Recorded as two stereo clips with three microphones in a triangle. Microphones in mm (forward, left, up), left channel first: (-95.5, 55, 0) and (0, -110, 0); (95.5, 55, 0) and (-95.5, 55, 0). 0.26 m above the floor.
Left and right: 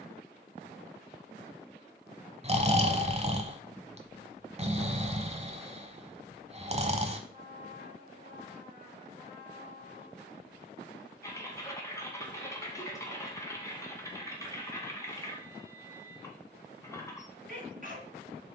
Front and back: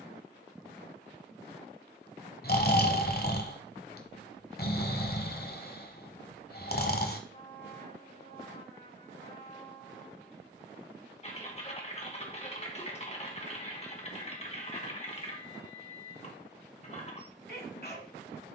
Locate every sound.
2.4 s snoring: 15° right, 1.0 m
7.3 s a trumpet: 15° right, 4 m
11.2 s typing on a keyboard: 50° left, 1.7 m
17.5 s a sneeze: 20° right, 2.5 m